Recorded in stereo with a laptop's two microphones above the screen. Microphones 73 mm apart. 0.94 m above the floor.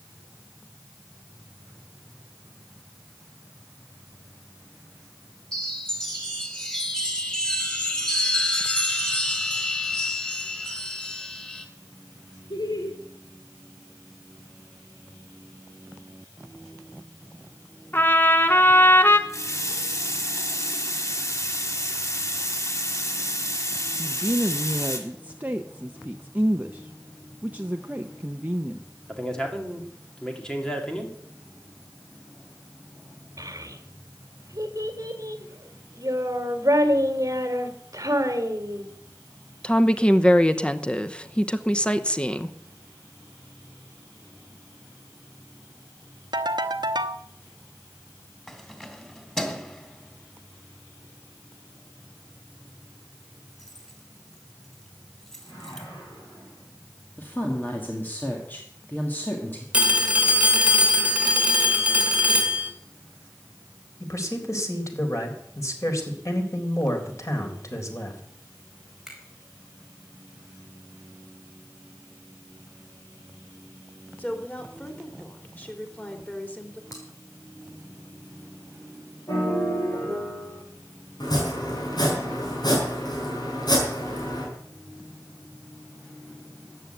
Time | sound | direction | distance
5.5 | a chime | 10° left (ahead or behind) | 3 m
12.5 | laughter | 75° left (ahead or behind) | 3 m
17.9 | a trumpet | 30° left (ahead or behind) | 1.4 m
19.3 | a running tap | 40° left (ahead or behind) | 1.8 m
24.0 | a woman speaking | 20° right (ahead or behind) | 0.6 m
29.1 | a man speaking | 10° left (ahead or behind) | 2 m
33.4 | a child speaking | 50° right (ahead or behind) | 1.9 m
39.6 | a woman speaking | 15° left (ahead or behind) | 0.8 m
46.3 | a ringtone | 75° right (ahead or behind) | 0.8 m
48.5 | keys jangling | 10° left (ahead or behind) | 2.5 m
55.4 | a whoosh | 85° left | 8 m
57.2 | a woman speaking | 25° left (ahead or behind) | 1.7 m
59.7 | a phone ringing | 15° right (ahead or behind) | 1.9 m
64.0 | a man speaking | 45° left (ahead or behind) | 3.5 m
69.1 | a finger snap | 5° right (ahead or behind) | 4.5 m
74.2 | a woman speaking | 20° left (ahead or behind) | 3 m
76.9 | chewing | 55° left (ahead or behind) | 4.5 m
79.3 | a piano | 45° left (ahead or behind) | 7.5 m
81.2 | chopping | 65° left (ahead or behind) | 5.5 m